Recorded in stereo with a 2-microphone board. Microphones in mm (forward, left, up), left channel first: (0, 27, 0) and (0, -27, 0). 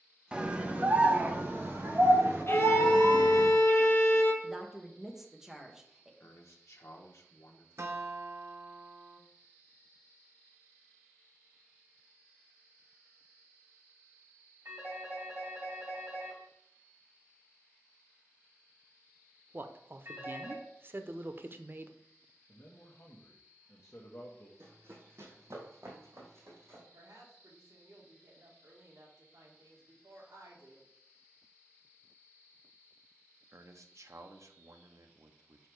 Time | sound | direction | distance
0.3 | a scream | 20° right (ahead or behind) | 0.9 m
2.5 | a violin | 55° left (ahead or behind) | 1.0 m
4.4 | a woman speaking | 10° right (ahead or behind) | 1.0 m
6.2 | a man speaking | 70° left (ahead or behind) | 0.8 m
7.8 | a guitar | 55° right (ahead or behind) | 0.8 m
14.7 | a phone ringing | 45° right (ahead or behind) | 4 m
19.5 | a man speaking | 40° right (ahead or behind) | 0.6 m
22.5 | a man speaking | 50° left (ahead or behind) | 1.1 m
24.6 | running footsteps | 50° right (ahead or behind) | 2.5 m
26.9 | a woman speaking | 75° right (ahead or behind) | 1.8 m
33.5 | a man speaking | 70° right (ahead or behind) | 0.7 m